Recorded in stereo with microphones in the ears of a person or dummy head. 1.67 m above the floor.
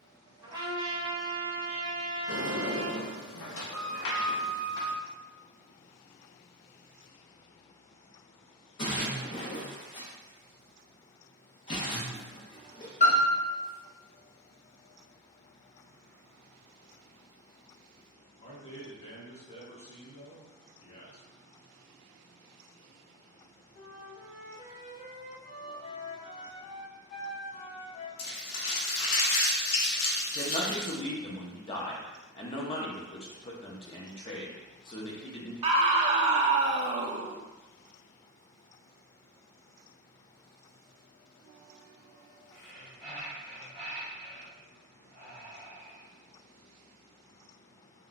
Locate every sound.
0.4 s a trumpet: 25° right (ahead or behind), 0.9 m
2.3 s a sliding door: 70° left (ahead or behind), 0.7 m
8.8 s a splash: 30° left (ahead or behind), 0.9 m
13.0 s a piano: 40° left (ahead or behind), 1.1 m
18.4 s a man speaking: 30° left (ahead or behind), 1.1 m
23.8 s a flute: 30° left (ahead or behind), 0.9 m
28.2 s crumpling: 80° left, 0.7 m
30.4 s a man speaking: 25° left (ahead or behind), 0.6 m
35.6 s a scream: 30° right (ahead or behind), 0.5 m
42.5 s breathing: centre (ahead or behind), 1.1 m